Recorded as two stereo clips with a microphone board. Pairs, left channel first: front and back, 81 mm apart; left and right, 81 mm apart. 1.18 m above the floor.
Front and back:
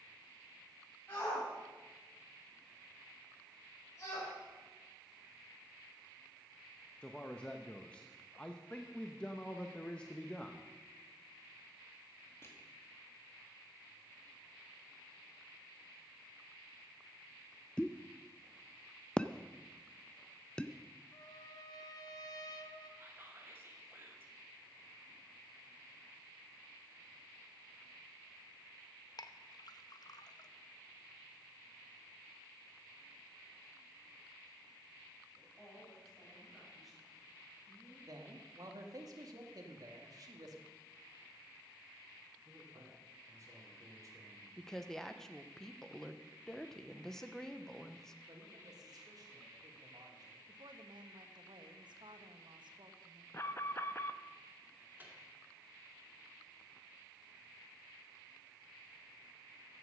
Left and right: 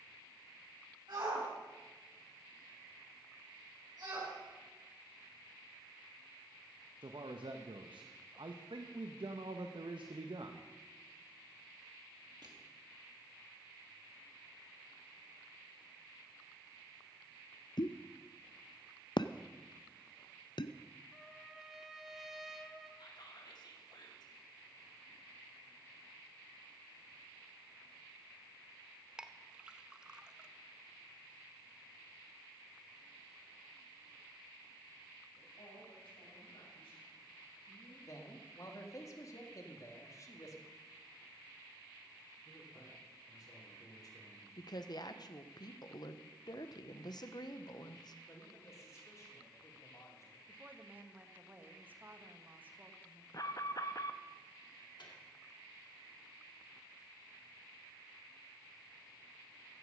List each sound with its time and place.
1.1 s a shout: 70° right, 7 m; by 4.3 s 50° right, 4 m
7.0 s a man speaking: 75° right, 0.9 m
12.4 s crushing: 60° right, 2 m
17.8 s a pop: 75° left, 0.5 m
21.1 s a trumpet: 5° right, 1.0 m
23.0 s whispering: 120° left, 3 m
29.2 s a clink: 15° right, 0.6 m
35.4 s a woman speaking: 90° left, 6 m
38.1 s a man speaking: 140° left, 1.9 m
42.5 s a man speaking: 130° left, 3 m
44.6 s a woman speaking: 85° left, 0.9 m
48.3 s a man speaking: 140° left, 3.5 m
50.5 s a woman speaking: 160° right, 1.3 m
53.3 s an alarm: 50° left, 0.8 m
55.0 s a microwave: 115° left, 2.5 m